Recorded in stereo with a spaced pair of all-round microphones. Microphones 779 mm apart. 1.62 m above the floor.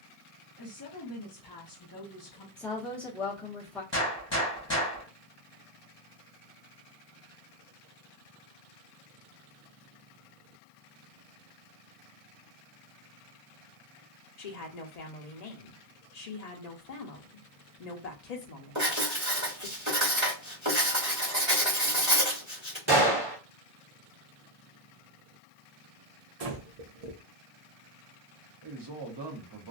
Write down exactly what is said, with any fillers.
As several minutes passed without his company. Salvos of welcome were fucked up. She had no family name. She had no family. No baptismal name. It's all done for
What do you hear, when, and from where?
0.6 s a woman speaking: 30° left (ahead or behind), 0.8 m
2.6 s a woman speaking: centre (ahead or behind), 0.7 m
3.9 s a gunshot: 20° left (ahead or behind), 1.6 m
14.4 s a woman speaking: 55° left (ahead or behind), 0.8 m
18.8 s writing: 20° right (ahead or behind), 1.6 m
22.9 s a gunshot: 30° right (ahead or behind), 1.0 m
26.4 s breathing: 55° right (ahead or behind), 0.6 m
28.6 s a man speaking: 35° right (ahead or behind), 0.6 m